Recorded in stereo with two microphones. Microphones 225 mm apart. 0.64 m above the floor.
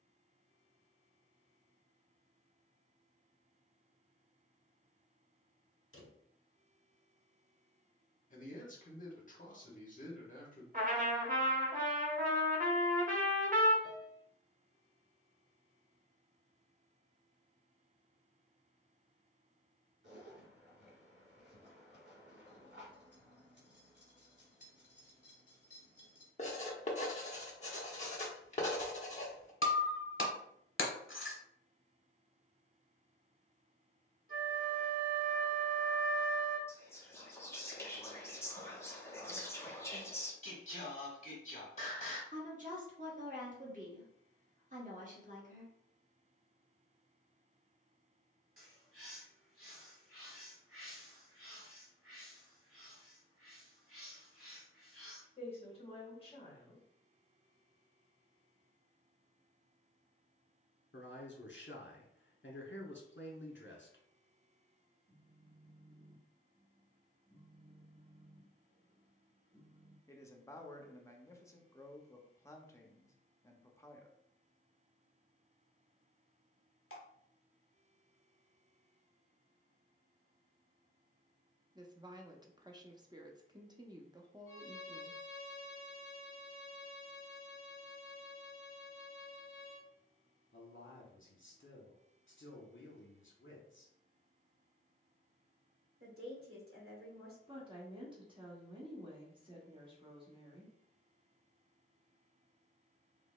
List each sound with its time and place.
5.9 s a drawer: 65° left (ahead or behind), 1.1 m
8.3 s a man speaking: 35° left (ahead or behind), 1.2 m
10.7 s a trumpet: 35° right (ahead or behind), 1.0 m
13.8 s a piano: 20° right (ahead or behind), 1.1 m
20.0 s a zipper: 55° right (ahead or behind), 1.4 m
26.4 s writing: 30° left (ahead or behind), 0.9 m
29.6 s breaking glass: 60° left (ahead or behind), 0.9 m
34.3 s a flute: 45° right (ahead or behind), 2 m
36.7 s whispering: 10° left (ahead or behind), 0.9 m
40.4 s singing: 35° left (ahead or behind), 1.6 m
42.3 s a woman speaking: 35° right (ahead or behind), 1.3 m
48.6 s a bird: 75° right (ahead or behind), 2 m
55.4 s a woman speaking: 25° left (ahead or behind), 1.3 m
60.9 s a man speaking: 55° left (ahead or behind), 1.2 m
65.1 s a phone buzzing: 15° right (ahead or behind), 0.7 m
70.1 s a man speaking: 15° left (ahead or behind), 0.5 m
76.9 s dripping: 75° left (ahead or behind), 0.6 m
81.8 s a woman speaking: 20° right (ahead or behind), 0.5 m
84.5 s a violin: 10° left (ahead or behind), 1.1 m
90.5 s a man speaking: 55° left (ahead or behind), 1.4 m
96.0 s a woman speaking: 70° right (ahead or behind), 2.0 m
97.5 s a woman speaking: 20° right (ahead or behind), 1.1 m